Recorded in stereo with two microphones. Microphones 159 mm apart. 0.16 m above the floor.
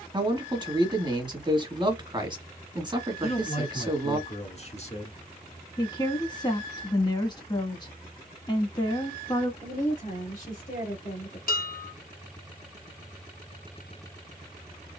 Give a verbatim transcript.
How wonderful to read the names of those who loved Christ and suffered for I don't his like sake my so poor long. girls, she said. He carried his sack to the nearest village, and there bought a... In the meantime, she stared at them with a...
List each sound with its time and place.
0.1 s a man speaking: 30° right (ahead or behind), 1.3 m
3.2 s a man speaking: 45° left (ahead or behind), 1.3 m
5.8 s a woman speaking: 25° left (ahead or behind), 1.1 m
9.6 s a woman speaking: 55° left (ahead or behind), 2.5 m
11.5 s dishes clattering: 60° left (ahead or behind), 2 m